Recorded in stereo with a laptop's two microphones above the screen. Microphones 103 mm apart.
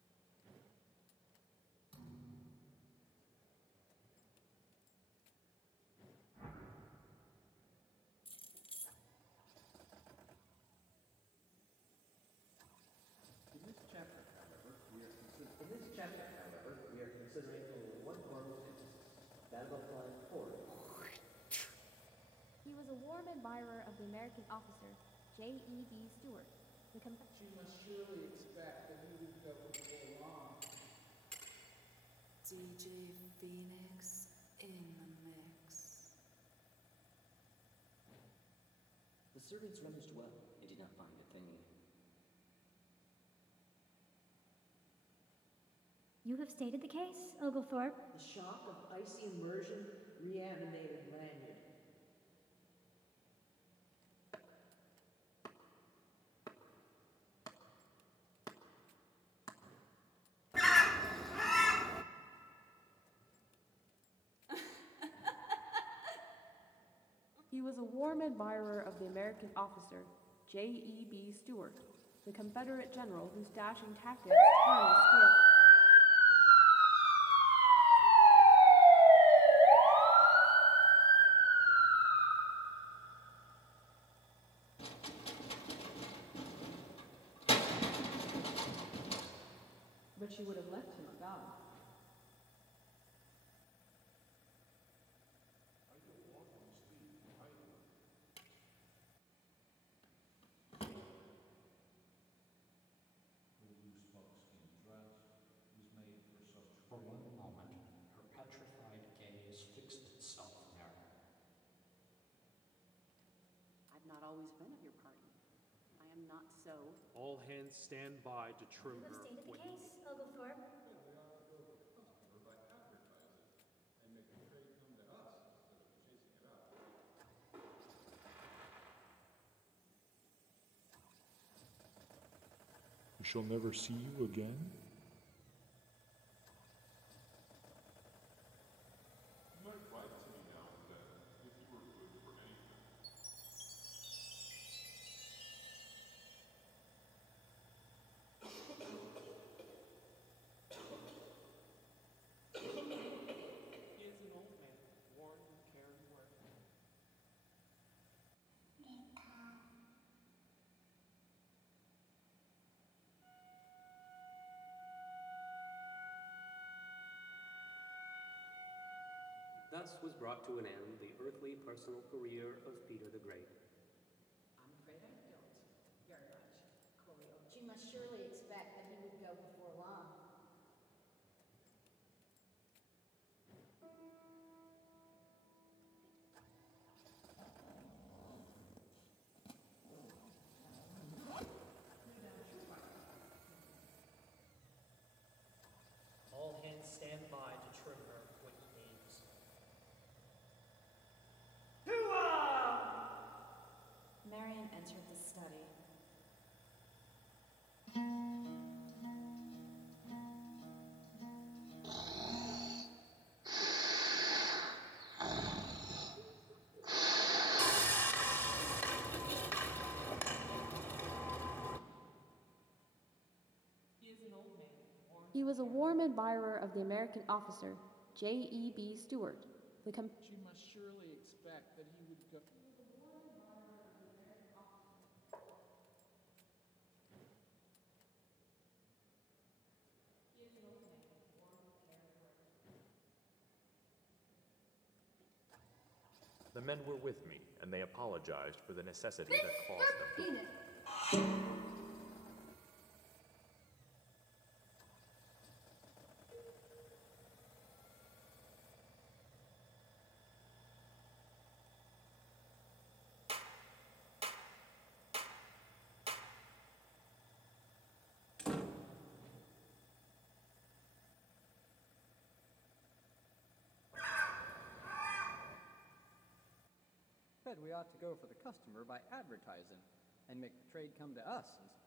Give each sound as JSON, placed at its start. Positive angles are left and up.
{"t": 1.9, "sound": "a thud", "side_deg": 60, "distance_m": 3.5}
{"t": 6.3, "sound": "a whoosh", "side_deg": 20, "distance_m": 6.5}
{"t": 8.2, "sound": "keys jangling", "side_deg": 60, "distance_m": 0.6}
{"t": 13.5, "sound": "a man speaking", "side_deg": -55, "distance_m": 1.2}
{"t": 15.6, "sound": "a man speaking", "side_deg": 20, "distance_m": 3.0}
{"t": 20.7, "sound": "throat clearing", "side_deg": 10, "distance_m": 0.8}
{"t": 22.6, "sound": "a woman speaking", "side_deg": 25, "distance_m": 0.8}
{"t": 27.3, "sound": "a woman speaking", "side_deg": -35, "distance_m": 5.0}
{"t": 29.7, "sound": "hammering", "side_deg": 10, "distance_m": 9.5}
{"t": 32.4, "sound": "a woman speaking", "side_deg": -30, "distance_m": 1.2}
{"t": 39.3, "sound": "a man speaking", "side_deg": 65, "distance_m": 2.0}
{"t": 46.2, "sound": "a woman speaking", "side_deg": -15, "distance_m": 0.6}
{"t": 48.1, "sound": "a woman speaking", "side_deg": 75, "distance_m": 1.9}
{"t": 54.3, "sound": "chopping", "side_deg": 35, "distance_m": 1.3}
{"t": 60.5, "sound": "a bird", "side_deg": 0, "distance_m": 0.8}
{"t": 64.5, "sound": "a giggle", "side_deg": -30, "distance_m": 1.2}
{"t": 67.5, "sound": "a woman speaking", "side_deg": 20, "distance_m": 1.0}
{"t": 74.3, "sound": "a siren", "side_deg": 40, "distance_m": 2.5}
{"t": 84.8, "sound": "a rattle", "side_deg": 65, "distance_m": 1.7}
{"t": 90.2, "sound": "a woman speaking", "side_deg": 10, "distance_m": 1.4}
{"t": 95.9, "sound": "a man speaking", "side_deg": 15, "distance_m": 6.5}
{"t": 98.4, "sound": "a drawer", "side_deg": 70, "distance_m": 2.5}
{"t": 103.6, "sound": "a man speaking", "side_deg": 35, "distance_m": 5.5}
{"t": 106.9, "sound": "a man speaking", "side_deg": 50, "distance_m": 7.5}
{"t": 113.9, "sound": "a woman speaking", "side_deg": -25, "distance_m": 1.1}
{"t": 117.1, "sound": "a man speaking", "side_deg": -15, "distance_m": 0.6}
{"t": 118.9, "sound": "a woman speaking", "side_deg": 30, "distance_m": 3.5}
{"t": 120.8, "sound": "a man speaking", "side_deg": -30, "distance_m": 4.5}
{"t": 126.7, "sound": "a pop", "side_deg": -20, "distance_m": 2.5}
{"t": 133.2, "sound": "a man speaking", "side_deg": -75, "distance_m": 0.6}
{"t": 139.5, "sound": "a man speaking", "side_deg": 85, "distance_m": 6.0}
{"t": 143.0, "sound": "a chime", "side_deg": 65, "distance_m": 1.4}
{"t": 148.4, "sound": "a cough", "side_deg": 5, "distance_m": 4.0}
{"t": 154.0, "sound": "a woman speaking", "side_deg": 70, "distance_m": 2.5}
{"t": 158.5, "sound": "a child speaking", "side_deg": -45, "distance_m": 1.9}
{"t": 163.2, "sound": "a flute", "side_deg": 25, "distance_m": 5.5}
{"t": 169.7, "sound": "a man speaking", "side_deg": 40, "distance_m": 2.0}
{"t": 174.6, "sound": "a woman speaking", "side_deg": 55, "distance_m": 9.0}
{"t": 177.5, "sound": "a woman speaking", "side_deg": 25, "distance_m": 4.0}
{"t": 183.8, "sound": "a piano", "side_deg": 25, "distance_m": 3.0}
{"t": 187.4, "sound": "a zipper", "side_deg": 60, "distance_m": 1.9}
{"t": 192.1, "sound": "a woman speaking", "side_deg": 35, "distance_m": 5.0}
{"t": 196.3, "sound": "a man speaking", "side_deg": -25, "distance_m": 3.0}
{"t": 201.9, "sound": "a shout", "side_deg": 20, "distance_m": 3.0}
{"t": 204.2, "sound": "a woman speaking", "side_deg": 80, "distance_m": 2.5}
{"t": 207.9, "sound": "a guitar", "side_deg": 65, "distance_m": 1.4}
{"t": 211.8, "sound": "snoring", "side_deg": -40, "distance_m": 0.9}
{"t": 217.6, "sound": "sawing", "side_deg": 20, "distance_m": 1.2}
{"t": 224.0, "sound": "a woman speaking", "side_deg": 80, "distance_m": 4.5}
{"t": 225.3, "sound": "a woman speaking", "side_deg": -40, "distance_m": 0.6}
{"t": 230.2, "sound": "a woman speaking", "side_deg": 65, "distance_m": 1.3}
{"t": 232.5, "sound": "a woman speaking", "side_deg": 65, "distance_m": 9.0}
{"t": 235.3, "sound": "tapping", "side_deg": 50, "distance_m": 3.0}
{"t": 240.3, "sound": "a woman speaking", "side_deg": 45, "distance_m": 5.0}
{"t": 246.5, "sound": "a man speaking", "side_deg": -35, "distance_m": 0.7}
{"t": 249.3, "sound": "a shout", "side_deg": 45, "distance_m": 1.7}
{"t": 250.9, "sound": "dishes clattering", "side_deg": 75, "distance_m": 0.9}
{"t": 256.3, "sound": "a cowbell", "side_deg": 15, "distance_m": 6.0}
{"t": 263.3, "sound": "a clap", "side_deg": -65, "distance_m": 0.9}
{"t": 268.4, "sound": "a door slam", "side_deg": 5, "distance_m": 1.0}
{"t": 273.9, "sound": "a bird", "side_deg": 20, "distance_m": 1.6}
{"t": 277.4, "sound": "a man speaking", "side_deg": 25, "distance_m": 0.6}